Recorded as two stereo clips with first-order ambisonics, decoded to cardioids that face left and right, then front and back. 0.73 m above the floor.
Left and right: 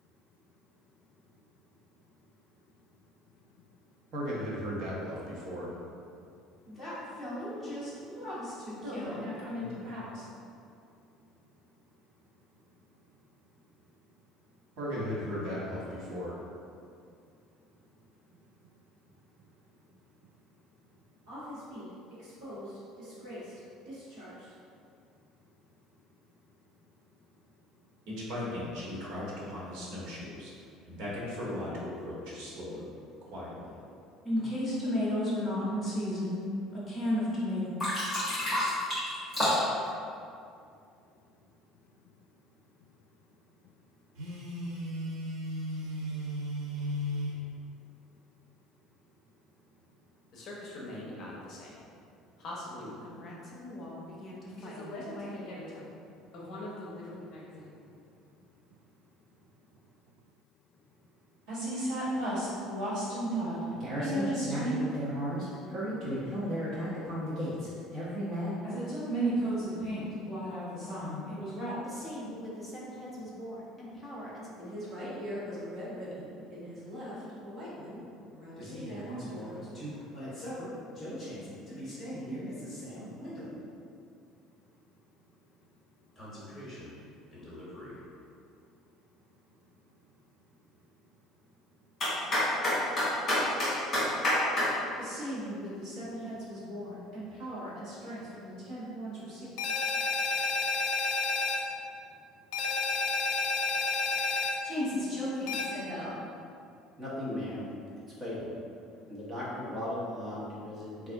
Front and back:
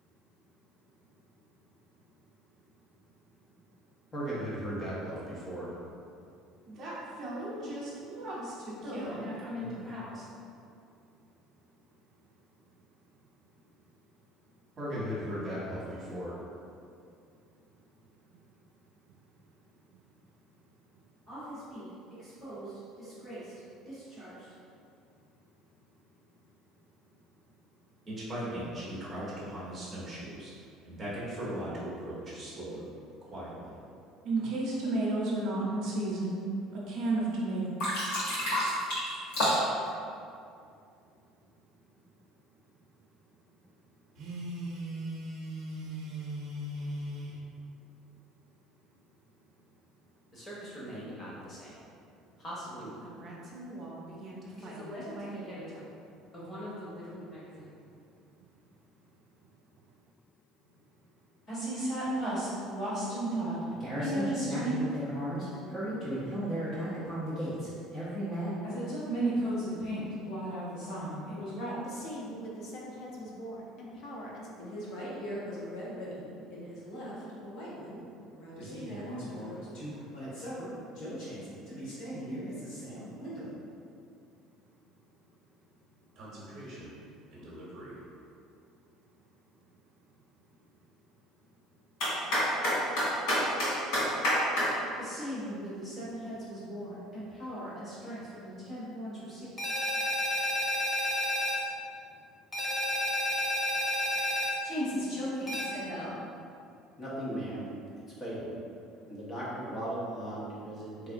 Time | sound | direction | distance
4.1 | a man speaking | 65° right | 0.7 m
6.7 | a woman speaking | straight behind | 0.7 m
8.8 | a woman speaking | 100° right | 1.2 m
14.8 | a man speaking | 110° right | 1.3 m
21.3 | a woman speaking | 80° right | 1.3 m
28.1 | a man speaking | 100° right | 1.0 m
34.2 | a woman speaking | 175° right | 0.6 m
37.8 | dripping | 5° left | 1.8 m
44.1 | a phone buzzing | 125° right | 0.7 m
50.3 | a man speaking | 60° left | 0.7 m
53.0 | a woman speaking | 130° left | 0.5 m
54.6 | a woman speaking | 50° left | 0.8 m
61.5 | a woman speaking | 55° right | 1.7 m
63.7 | a man speaking | 65° right | 0.9 m
68.6 | a woman speaking | 20° right | 1.3 m
71.8 | a woman speaking | 15° right | 0.6 m
74.6 | a woman speaking | 30° right | 1.0 m
78.6 | a man speaking | 5° left | 1.8 m
80.1 | a man speaking | 5° left | 1.6 m
86.2 | a man speaking | 175° left | 0.9 m
92.0 | a clap | 20° left | 2.0 m
95.0 | a woman speaking | 65° right | 1.1 m
99.6 | a ringtone | 75° left | 0.6 m
104.6 | a woman speaking | 10° left | 1.9 m
107.0 | a man speaking | 35° right | 0.8 m